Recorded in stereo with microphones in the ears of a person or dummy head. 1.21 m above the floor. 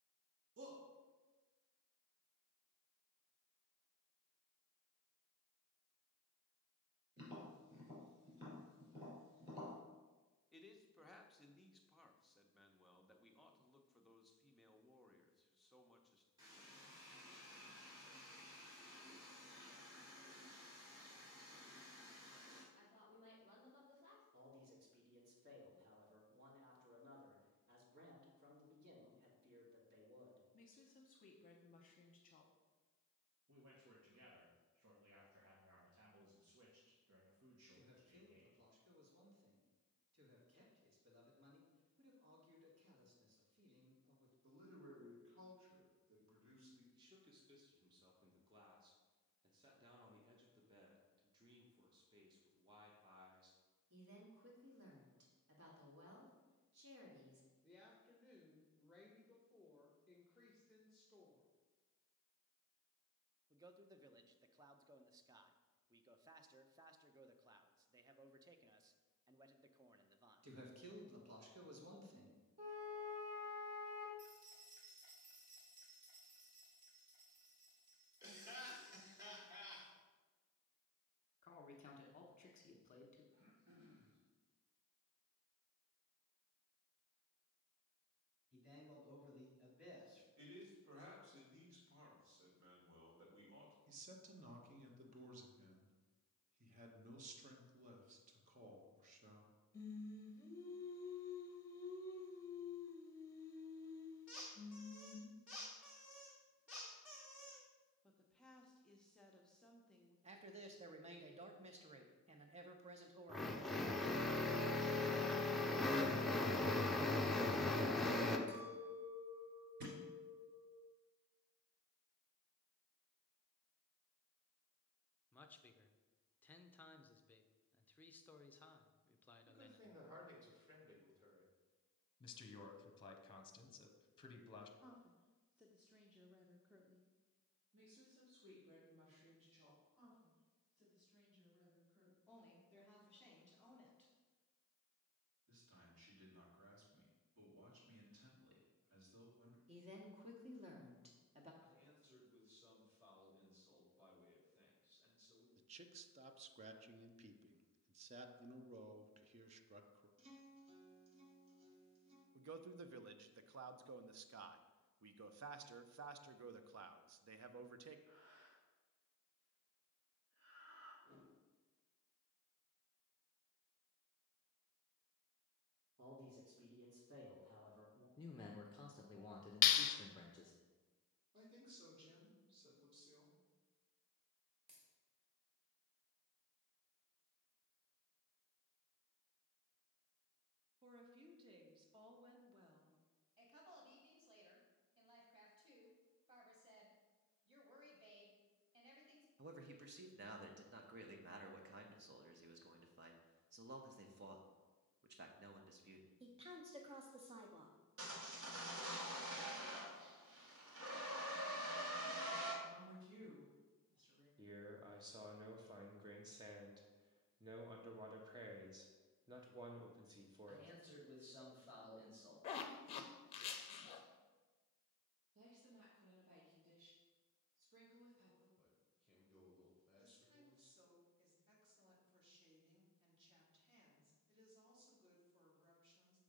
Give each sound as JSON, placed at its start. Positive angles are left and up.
{"t": 0.6, "sound": "a shout", "side_deg": -60, "distance_m": 0.9}
{"t": 7.2, "sound": "tapping", "side_deg": -25, "distance_m": 3.0}
{"t": 10.5, "sound": "a man speaking", "side_deg": 0, "distance_m": 0.6}
{"t": 16.4, "sound": "a running tap", "side_deg": -25, "distance_m": 2.5}
{"t": 22.7, "sound": "a woman speaking", "side_deg": -40, "distance_m": 3.0}
{"t": 24.3, "sound": "a man speaking", "side_deg": -55, "distance_m": 2.0}
{"t": 30.5, "sound": "a woman speaking", "side_deg": 35, "distance_m": 0.9}
{"t": 33.5, "sound": "a man speaking", "side_deg": -80, "distance_m": 1.2}
{"t": 37.7, "sound": "a man speaking", "side_deg": -75, "distance_m": 1.9}
{"t": 44.4, "sound": "a man speaking", "side_deg": -65, "distance_m": 1.8}
{"t": 46.9, "sound": "a man speaking", "side_deg": -25, "distance_m": 1.0}
{"t": 53.9, "sound": "a woman speaking", "side_deg": -75, "distance_m": 1.9}
{"t": 57.6, "sound": "a woman speaking", "side_deg": -5, "distance_m": 1.0}
{"t": 63.5, "sound": "a man speaking", "side_deg": -25, "distance_m": 0.5}
{"t": 70.4, "sound": "a man speaking", "side_deg": -80, "distance_m": 1.4}
{"t": 72.6, "sound": "a flute", "side_deg": -35, "distance_m": 1.4}
{"t": 74.2, "sound": "keys jangling", "side_deg": -55, "distance_m": 1.9}
{"t": 78.2, "sound": "laughter", "side_deg": -20, "distance_m": 2.0}
{"t": 81.4, "sound": "a man speaking", "side_deg": 40, "distance_m": 1.0}
{"t": 83.3, "sound": "throat clearing", "side_deg": -70, "distance_m": 2.0}
{"t": 88.5, "sound": "a man speaking", "side_deg": -10, "distance_m": 2.5}
{"t": 90.4, "sound": "a man speaking", "side_deg": -60, "distance_m": 1.8}
{"t": 93.9, "sound": "a man speaking", "side_deg": -45, "distance_m": 1.2}
{"t": 99.7, "sound": "singing", "side_deg": 15, "distance_m": 0.8}
{"t": 104.3, "sound": "a squeak", "side_deg": -5, "distance_m": 0.7}
{"t": 108.0, "sound": "a woman speaking", "side_deg": 5, "distance_m": 0.7}
{"t": 110.2, "sound": "a man speaking", "side_deg": -30, "distance_m": 0.7}
{"t": 113.3, "sound": "a drill", "side_deg": -5, "distance_m": 0.6}
{"t": 118.5, "sound": "a clink", "side_deg": -45, "distance_m": 1.0}
{"t": 119.8, "sound": "a thud", "side_deg": -45, "distance_m": 1.9}
{"t": 125.3, "sound": "a man speaking", "side_deg": 5, "distance_m": 0.6}
{"t": 129.5, "sound": "a man speaking", "side_deg": -20, "distance_m": 1.8}
{"t": 132.2, "sound": "a man speaking", "side_deg": 20, "distance_m": 0.9}
{"t": 134.8, "sound": "a woman speaking", "side_deg": -10, "distance_m": 0.6}
{"t": 137.7, "sound": "a woman speaking", "side_deg": -35, "distance_m": 1.7}
{"t": 139.9, "sound": "a woman speaking", "side_deg": -10, "distance_m": 3.0}
{"t": 142.3, "sound": "a woman speaking", "side_deg": 5, "distance_m": 3.0}
{"t": 145.5, "sound": "a man speaking", "side_deg": -75, "distance_m": 2.0}
{"t": 149.7, "sound": "a woman speaking", "side_deg": -35, "distance_m": 1.0}
{"t": 151.6, "sound": "a man speaking", "side_deg": -15, "distance_m": 2.0}
{"t": 155.6, "sound": "a man speaking", "side_deg": -40, "distance_m": 0.6}
{"t": 160.2, "sound": "a guitar", "side_deg": -35, "distance_m": 1.3}
{"t": 162.3, "sound": "a man speaking", "side_deg": -80, "distance_m": 0.5}
{"t": 168.1, "sound": "breathing", "side_deg": -70, "distance_m": 1.7}
{"t": 171.0, "sound": "a whoosh", "side_deg": -35, "distance_m": 3.5}
{"t": 176.0, "sound": "a man speaking", "side_deg": -80, "distance_m": 1.7}
{"t": 178.2, "sound": "a man speaking", "side_deg": 20, "distance_m": 0.5}
{"t": 179.6, "sound": "a clap", "side_deg": 40, "distance_m": 0.6}
{"t": 181.3, "sound": "a woman speaking", "side_deg": -30, "distance_m": 3.0}
{"t": 184.7, "sound": "a dropped coin", "side_deg": -35, "distance_m": 1.8}
{"t": 190.8, "sound": "a woman speaking", "side_deg": -30, "distance_m": 1.0}
{"t": 193.4, "sound": "a woman speaking", "side_deg": -30, "distance_m": 1.4}
{"t": 199.4, "sound": "a man speaking", "side_deg": -50, "distance_m": 0.8}
{"t": 206.2, "sound": "a woman speaking", "side_deg": -30, "distance_m": 0.8}
{"t": 208.0, "sound": "sawing", "side_deg": -75, "distance_m": 1.6}
{"t": 212.6, "sound": "a woman speaking", "side_deg": -35, "distance_m": 1.4}
{"t": 214.4, "sound": "a man speaking", "side_deg": -25, "distance_m": 0.8}
{"t": 220.5, "sound": "a man speaking", "side_deg": -15, "distance_m": 2.5}
{"t": 222.4, "sound": "a zipper", "side_deg": 35, "distance_m": 0.6}
{"t": 225.3, "sound": "a woman speaking", "side_deg": -45, "distance_m": 1.2}
{"t": 228.6, "sound": "a man speaking", "side_deg": 0, "distance_m": 1.2}
{"t": 230.0, "sound": "a woman speaking", "side_deg": -30, "distance_m": 2.5}